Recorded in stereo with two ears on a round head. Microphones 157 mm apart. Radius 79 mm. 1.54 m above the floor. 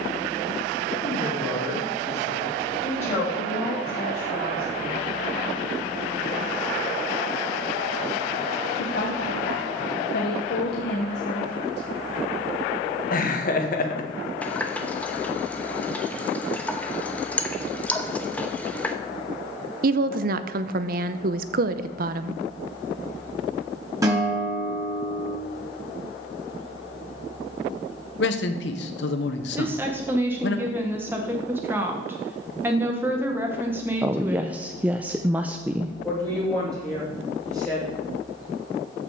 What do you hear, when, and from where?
1.0 s a woman speaking: 50° left (ahead or behind), 3.5 m; by 3.2 s 35° left (ahead or behind), 6 m
3.4 s a woman speaking: 80° left, 3.5 m
8.8 s a woman speaking: 60° left (ahead or behind), 1.5 m
13.1 s laughter: 55° left (ahead or behind), 1.7 m
14.4 s a running tap: 10° left (ahead or behind), 0.9 m
19.8 s a woman speaking: 50° right (ahead or behind), 0.7 m
24.0 s a guitar: 20° right (ahead or behind), 4.5 m
28.2 s a man speaking: 75° left (ahead or behind), 1.3 m
29.6 s a woman speaking: 10° right (ahead or behind), 1.4 m
34.0 s a woman speaking: 10° right (ahead or behind), 0.5 m
36.0 s a woman speaking: 5° left (ahead or behind), 2.5 m